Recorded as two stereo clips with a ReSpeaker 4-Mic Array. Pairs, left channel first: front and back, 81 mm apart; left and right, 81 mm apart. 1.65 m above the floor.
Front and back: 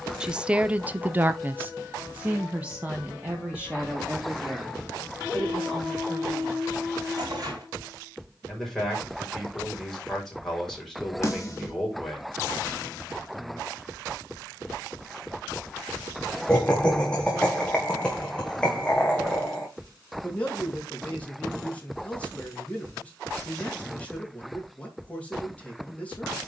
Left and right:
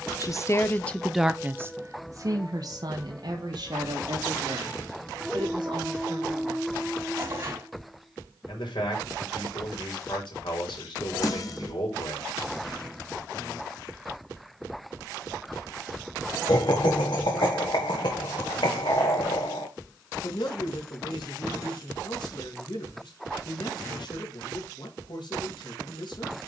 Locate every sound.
0.2 s a woman speaking: 105° left, 0.7 m; by 6.7 s 100° right, 3.5 m
7.2 s tearing paper: 145° right, 5 m
8.5 s a man speaking: 85° left, 4.5 m
11.2 s a snare drum: 50° left, 1.7 m
16.5 s laughter: 75° left, 1.6 m
20.2 s a man speaking: 75° left, 3 m